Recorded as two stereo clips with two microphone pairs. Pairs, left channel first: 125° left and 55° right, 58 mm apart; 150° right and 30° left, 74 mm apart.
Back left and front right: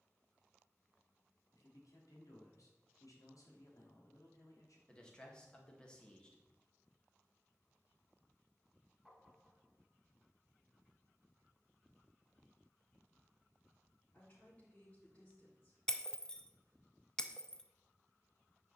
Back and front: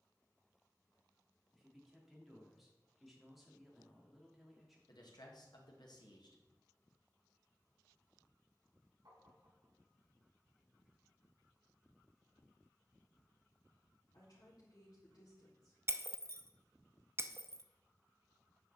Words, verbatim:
If you be kept indoors, we should also be allowed a little daily exercise. The distress of the besieged. I'm trying to gauge the distance.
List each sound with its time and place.
1.5 s a man speaking: 120° left, 2.5 m
4.9 s a man speaking: 160° right, 2.0 m
9.1 s tapping: 45° left, 4.5 m
14.1 s a woman speaking: 170° right, 3.5 m
15.9 s breaking glass: 50° left, 0.6 m